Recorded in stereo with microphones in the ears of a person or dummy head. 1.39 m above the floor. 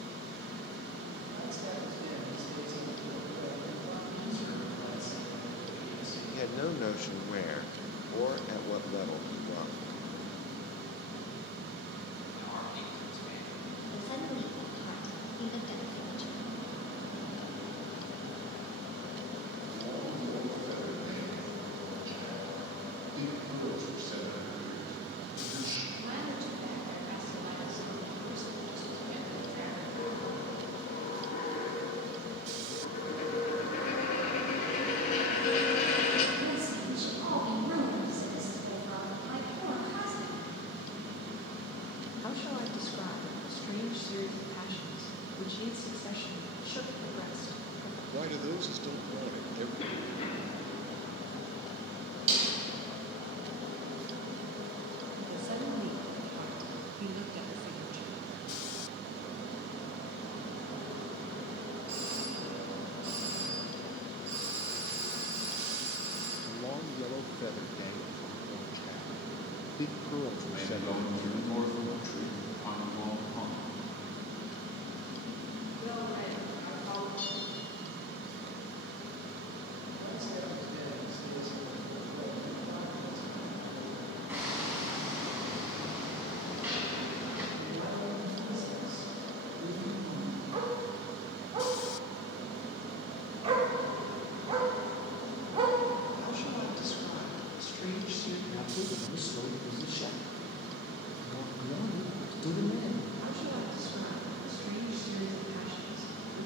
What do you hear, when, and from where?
1.3 s a man speaking: 50° right (ahead or behind), 2.5 m
4.1 s a man speaking: 45° left (ahead or behind), 4 m
6.3 s a man speaking: 55° left (ahead or behind), 0.6 m
12.3 s a man speaking: 65° left (ahead or behind), 6.5 m
13.8 s a woman speaking: 35° left (ahead or behind), 1.5 m
19.7 s a man speaking: 25° right (ahead or behind), 6 m
25.9 s a woman speaking: 50° right (ahead or behind), 3.5 m
29.9 s a dropped coin: 60° left (ahead or behind), 6.5 m
36.4 s a woman speaking: 85° right, 3 m
42.2 s a woman speaking: 20° left (ahead or behind), 1.5 m
48.1 s a man speaking: 45° right (ahead or behind), 0.7 m
49.8 s a cough: 35° left (ahead or behind), 2.5 m
52.3 s a snare drum: 40° right (ahead or behind), 3.5 m
55.2 s a woman speaking: 50° right (ahead or behind), 1.1 m
61.9 s a doorbell: 35° right (ahead or behind), 4 m
66.5 s a man speaking: 20° left (ahead or behind), 0.7 m
70.5 s a man speaking: 15° left (ahead or behind), 2.5 m
75.7 s a woman speaking: 35° left (ahead or behind), 5 m
77.2 s a bell: 10° left (ahead or behind), 2 m
80.0 s a man speaking: 80° right, 4 m
84.3 s hammering: 10° right (ahead or behind), 4 m
87.5 s a woman speaking: 85° right, 2.5 m
90.5 s a dog barking: 35° right (ahead or behind), 1.7 m
96.2 s a woman speaking: 50° left (ahead or behind), 4 m
98.5 s a man speaking: 25° left (ahead or behind), 1.3 m
103.2 s a woman speaking: 75° right (ahead or behind), 1.5 m